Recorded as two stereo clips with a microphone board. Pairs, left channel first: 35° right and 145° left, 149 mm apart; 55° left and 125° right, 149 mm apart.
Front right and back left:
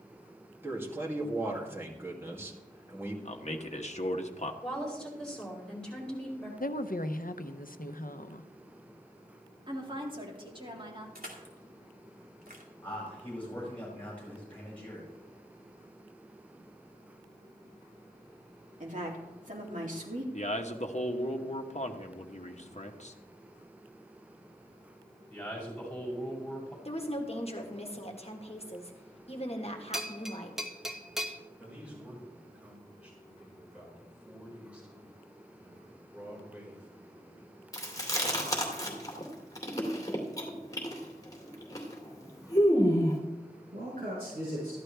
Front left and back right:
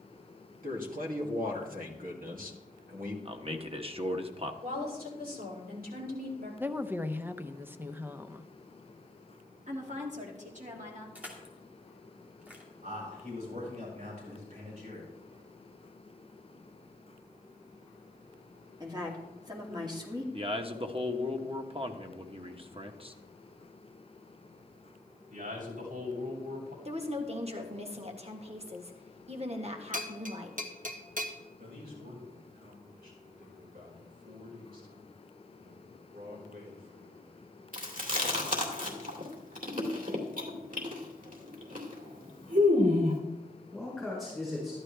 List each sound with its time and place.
0.6 s a man speaking: 140° right, 2.5 m
3.2 s a man speaking: 75° right, 1.1 m
4.6 s a woman speaking: 120° right, 5 m
6.6 s a woman speaking: 50° right, 0.7 m
9.7 s a woman speaking: 160° right, 2.5 m
11.2 s crushing: 155° left, 2.5 m
12.8 s a man speaking: 115° right, 4.5 m
18.8 s a woman speaking: 175° left, 2.5 m
20.3 s a man speaking: 75° right, 1.2 m
25.3 s a man speaking: 115° right, 7.5 m
26.9 s a woman speaking: 80° right, 1.5 m
29.9 s a bell: 130° right, 1.0 m
31.6 s a man speaking: 135° right, 4.5 m
37.7 s chewing: 100° right, 2.5 m
43.7 s a man speaking: 145° left, 4.5 m